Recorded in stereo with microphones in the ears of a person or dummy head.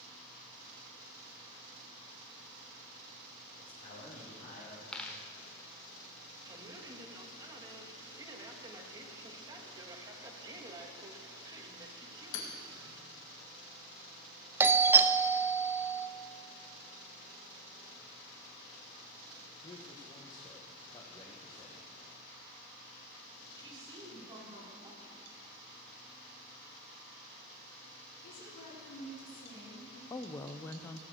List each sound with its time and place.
3.6 s a man speaking: 45° left (ahead or behind), 2.5 m; by 4.8 s 40° left (ahead or behind), 4 m
4.9 s a dropped coin: 5° left (ahead or behind), 1.4 m
6.4 s a man speaking: 25° right (ahead or behind), 2 m
12.3 s hammering: 70° left (ahead or behind), 2 m
14.6 s a doorbell: 15° right (ahead or behind), 0.7 m
19.6 s a man speaking: 25° left (ahead or behind), 1.5 m
23.6 s a woman speaking: 25° right (ahead or behind), 4.5 m
28.2 s a woman speaking: 75° left (ahead or behind), 4 m
30.1 s a woman speaking: 15° left (ahead or behind), 0.5 m